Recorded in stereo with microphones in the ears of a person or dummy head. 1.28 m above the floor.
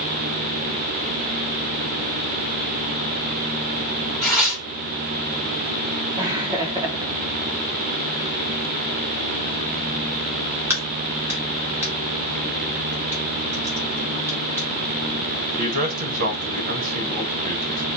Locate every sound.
4.2 s tearing paper: centre (ahead or behind), 2 m
6.2 s laughter: 20° right (ahead or behind), 0.6 m
10.7 s a crack: 15° right (ahead or behind), 1.1 m
15.6 s a man speaking: 50° right (ahead or behind), 1.1 m